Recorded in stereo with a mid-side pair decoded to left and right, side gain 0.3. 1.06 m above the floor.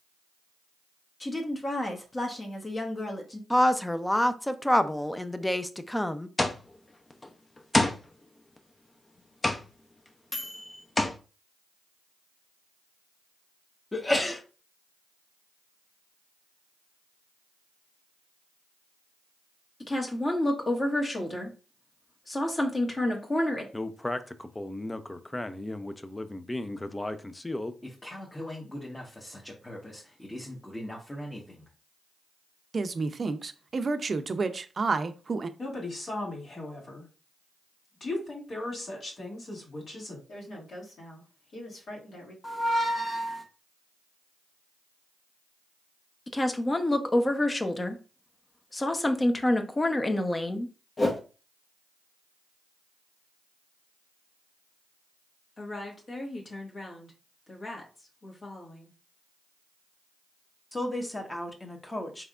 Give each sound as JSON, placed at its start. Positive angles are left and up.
{"t": 1.2, "sound": "a woman speaking", "azimuth_deg": 35, "distance_m": 1.2}
{"t": 3.5, "sound": "a woman speaking", "azimuth_deg": 10, "distance_m": 0.6}
{"t": 6.4, "sound": "an alarm clock", "azimuth_deg": 30, "distance_m": 0.7}
{"t": 10.3, "sound": "a microwave", "azimuth_deg": 35, "distance_m": 0.9}
{"t": 13.9, "sound": "a sneeze", "azimuth_deg": 25, "distance_m": 1.2}
{"t": 19.8, "sound": "a woman speaking", "azimuth_deg": 35, "distance_m": 1.7}
{"t": 23.7, "sound": "a man speaking", "azimuth_deg": 20, "distance_m": 0.5}
{"t": 27.8, "sound": "a man speaking", "azimuth_deg": 25, "distance_m": 1.3}
{"t": 32.7, "sound": "a woman speaking", "azimuth_deg": -45, "distance_m": 0.6}
{"t": 35.6, "sound": "a woman speaking", "azimuth_deg": 55, "distance_m": 2.5}
{"t": 40.3, "sound": "a woman speaking", "azimuth_deg": 70, "distance_m": 2.0}
{"t": 42.4, "sound": "a squeak", "azimuth_deg": 35, "distance_m": 1.3}
{"t": 46.3, "sound": "a woman speaking", "azimuth_deg": 25, "distance_m": 0.9}
{"t": 51.0, "sound": "a whoosh", "azimuth_deg": 40, "distance_m": 1.1}
{"t": 55.6, "sound": "a woman speaking", "azimuth_deg": 45, "distance_m": 1.7}
{"t": 60.7, "sound": "a woman speaking", "azimuth_deg": 25, "distance_m": 1.3}